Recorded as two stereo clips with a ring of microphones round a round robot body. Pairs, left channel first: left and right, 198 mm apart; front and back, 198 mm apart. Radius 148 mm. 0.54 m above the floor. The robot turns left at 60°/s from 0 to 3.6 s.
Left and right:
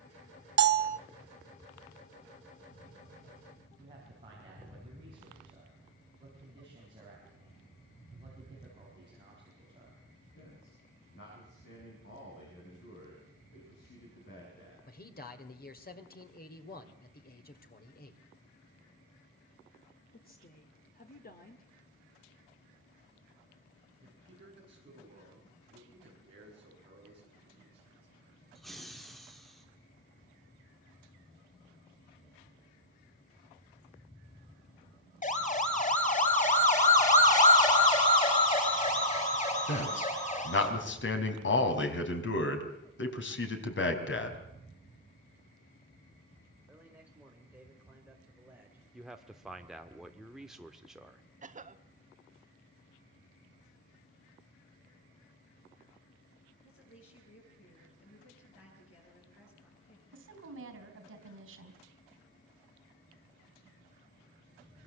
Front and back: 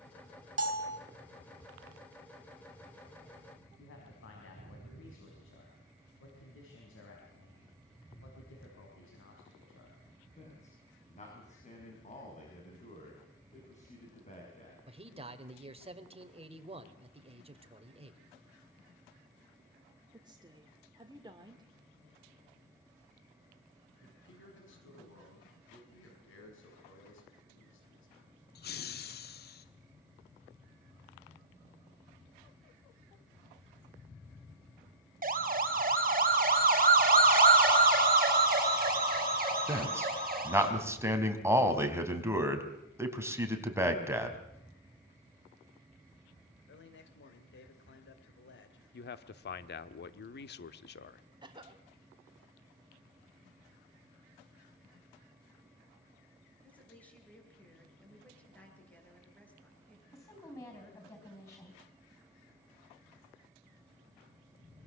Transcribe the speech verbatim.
You have to find out what the resources are, what conditions are apprehended, what the difficulties and obstacles are. Goodness. Notwithstanding all they had endured, they proceeded to Baghdad. But he died in the year seventeen eighty-one at the age of twenty-eight. But stay, have you dined? If Peter had stood alone, would he have dared so perilous a feat? Thence, notwithstanding all they had endured, they proceeded to Baghdad. Early next morning, David climbed up to the ledge. You have to find out what your resources are. Presently she reappeared, and we went to dine together at a restaurant. A simple matter of definition.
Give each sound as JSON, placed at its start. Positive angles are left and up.
{"t": 0.6, "sound": "a bell", "azimuth_deg": -120, "distance_m": 0.8}
{"t": 3.8, "sound": "a man speaking", "azimuth_deg": -20, "distance_m": 4.5}
{"t": 10.4, "sound": "a man speaking", "azimuth_deg": 50, "distance_m": 6.5}
{"t": 14.9, "sound": "a man speaking", "azimuth_deg": 125, "distance_m": 2.5}
{"t": 20.1, "sound": "a woman speaking", "azimuth_deg": 115, "distance_m": 2.0}
{"t": 24.0, "sound": "a man speaking", "azimuth_deg": -20, "distance_m": 6.0}
{"t": 28.6, "sound": "laughter", "azimuth_deg": 0, "distance_m": 1.2}
{"t": 35.2, "sound": "a siren", "azimuth_deg": 140, "distance_m": 2.5}
{"t": 39.7, "sound": "a man speaking", "azimuth_deg": 105, "distance_m": 4.0}
{"t": 46.7, "sound": "a man speaking", "azimuth_deg": -5, "distance_m": 3.0}
{"t": 48.9, "sound": "a man speaking", "azimuth_deg": 0, "distance_m": 1.3}
{"t": 51.4, "sound": "a cough", "azimuth_deg": -120, "distance_m": 1.3}
{"t": 56.6, "sound": "a woman speaking", "azimuth_deg": 80, "distance_m": 9.5}
{"t": 60.1, "sound": "a woman speaking", "azimuth_deg": -80, "distance_m": 4.0}